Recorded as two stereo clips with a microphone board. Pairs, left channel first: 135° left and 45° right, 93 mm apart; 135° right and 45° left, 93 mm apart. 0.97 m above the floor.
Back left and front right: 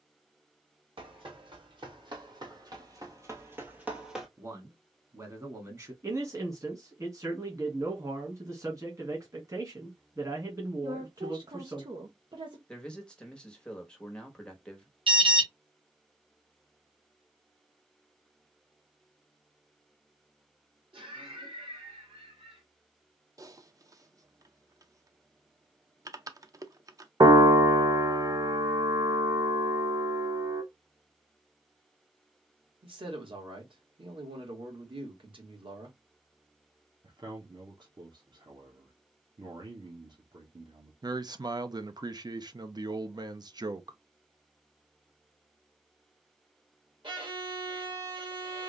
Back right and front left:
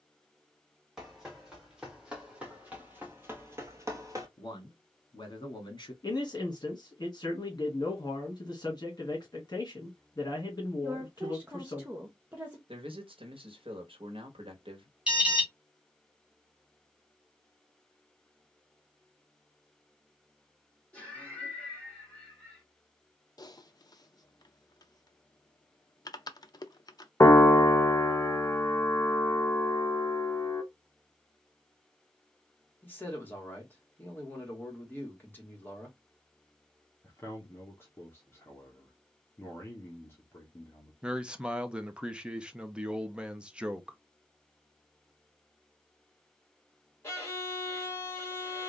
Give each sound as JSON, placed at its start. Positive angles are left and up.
{"t": 1.0, "sound": "running footsteps", "azimuth_deg": -40, "distance_m": 2.0}
{"t": 4.4, "sound": "a man speaking", "azimuth_deg": -100, "distance_m": 1.6}
{"t": 6.0, "sound": "a man speaking", "azimuth_deg": -95, "distance_m": 1.8}
{"t": 10.8, "sound": "a woman speaking", "azimuth_deg": -25, "distance_m": 0.8}
{"t": 12.7, "sound": "a man speaking", "azimuth_deg": 55, "distance_m": 1.2}
{"t": 15.1, "sound": "an alarm", "azimuth_deg": -35, "distance_m": 1.9}
{"t": 20.9, "sound": "laughter", "azimuth_deg": -60, "distance_m": 2.0}
{"t": 23.4, "sound": "typing on a keyboard", "azimuth_deg": -95, "distance_m": 0.5}
{"t": 27.2, "sound": "a piano", "azimuth_deg": -80, "distance_m": 0.7}
{"t": 32.8, "sound": "a man speaking", "azimuth_deg": -65, "distance_m": 1.7}
{"t": 37.0, "sound": "a man speaking", "azimuth_deg": -75, "distance_m": 1.1}
{"t": 41.0, "sound": "a man speaking", "azimuth_deg": -30, "distance_m": 0.6}
{"t": 47.0, "sound": "a violin", "azimuth_deg": -75, "distance_m": 2.0}